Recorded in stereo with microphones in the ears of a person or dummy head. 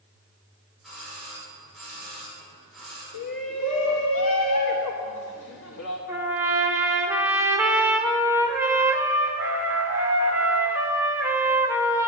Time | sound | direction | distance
0.8 | a doorbell | 5° left (ahead or behind) | 6 m
3.1 | a shout | 65° left (ahead or behind) | 1.5 m
6.1 | a trumpet | 5° right (ahead or behind) | 1.5 m